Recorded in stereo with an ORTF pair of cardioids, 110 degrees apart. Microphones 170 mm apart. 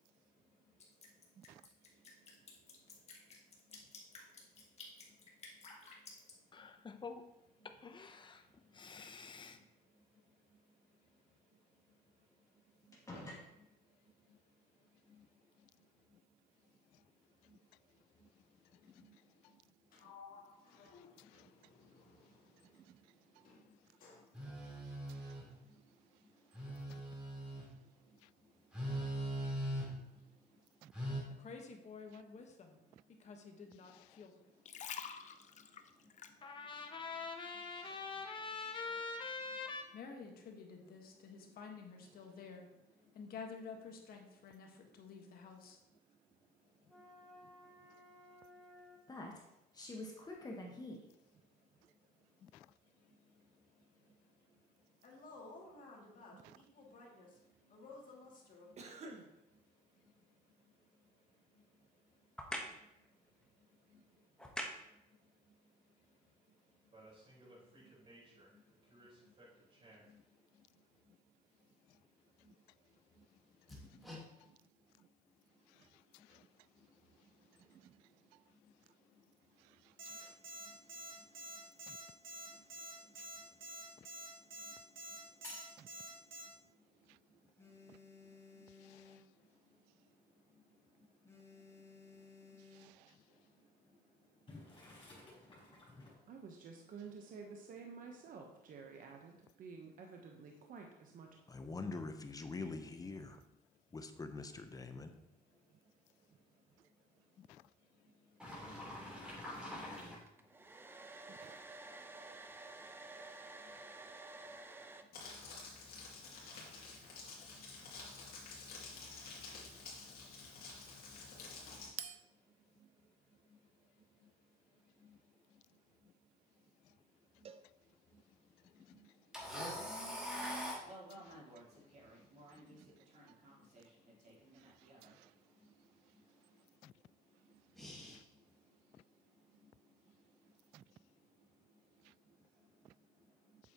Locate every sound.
0.8 s dripping: 40° left, 1.7 m
6.5 s laughter: 30° left, 0.7 m
12.9 s a door slam: 20° left, 2.5 m
19.9 s a sliding door: 55° left, 2.0 m
24.3 s a phone buzzing: 5° right, 3.5 m
31.3 s a woman speaking: 45° left, 1.3 m
34.6 s a splash: 45° left, 0.6 m
36.4 s a trumpet: 30° left, 0.8 m
39.9 s a woman speaking: 60° left, 1.6 m
46.9 s a flute: straight ahead, 3 m
49.1 s a woman speaking: 25° left, 1.3 m
55.0 s a woman speaking: 50° left, 2.5 m
58.8 s a cough: 40° right, 1.5 m
62.4 s a crack: 5° left, 1.1 m
66.9 s a man speaking: 35° right, 4.5 m
73.7 s hammering: straight ahead, 2 m
80.0 s an alarm clock: 60° right, 2.5 m
85.4 s breaking glass: 15° left, 4 m
87.6 s a phone buzzing: 15° left, 1.3 m
94.5 s boiling: 30° left, 4.5 m
96.3 s a woman speaking: 55° right, 1.0 m
101.5 s a man speaking: 20° left, 0.8 m
108.4 s boiling: 5° right, 3.5 m
110.3 s a hair dryer: 15° right, 0.6 m
115.1 s crumpling: 65° left, 2.5 m
122.0 s a bell: 40° right, 0.5 m
127.5 s a cowbell: 35° right, 0.5 m
129.3 s a blender: 5° right, 2.5 m
130.8 s a woman speaking: 45° right, 3.5 m
137.8 s breathing: straight ahead, 2 m